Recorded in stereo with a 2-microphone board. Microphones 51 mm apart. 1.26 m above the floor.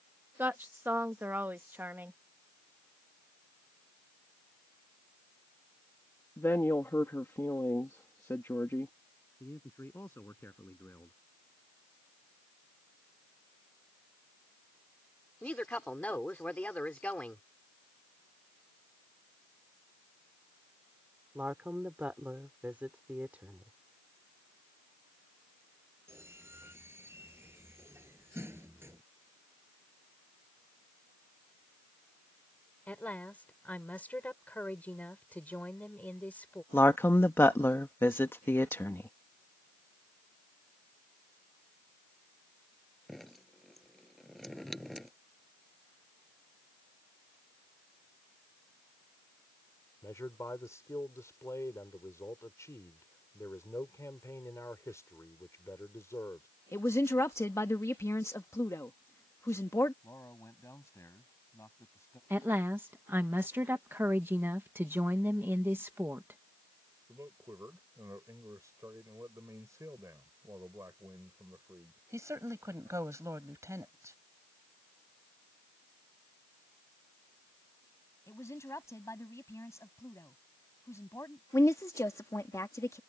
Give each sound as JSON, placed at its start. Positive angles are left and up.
{"t": 0.4, "sound": "a woman speaking", "side_deg": -40}
{"t": 6.4, "sound": "a woman speaking", "side_deg": 50}
{"t": 9.4, "sound": "a man speaking", "side_deg": 45}
{"t": 15.4, "sound": "a woman speaking", "side_deg": 25}
{"t": 21.4, "sound": "a woman speaking", "side_deg": -30}
{"t": 26.1, "sound": "a squeak", "side_deg": -50}
{"t": 32.9, "sound": "a woman speaking", "side_deg": 30}
{"t": 36.7, "sound": "a woman speaking", "side_deg": 45}
{"t": 43.1, "sound": "dripping", "side_deg": 5}
{"t": 50.0, "sound": "a man speaking", "side_deg": 65}
{"t": 56.7, "sound": "a woman speaking", "side_deg": 60}
{"t": 60.0, "sound": "a man speaking", "side_deg": 60}
{"t": 62.3, "sound": "a woman speaking", "side_deg": -45}
{"t": 67.1, "sound": "a man speaking", "side_deg": -70}
{"t": 72.1, "sound": "a woman speaking", "side_deg": -65}
{"t": 78.3, "sound": "a woman speaking", "side_deg": 60}
{"t": 81.5, "sound": "a woman speaking", "side_deg": 70}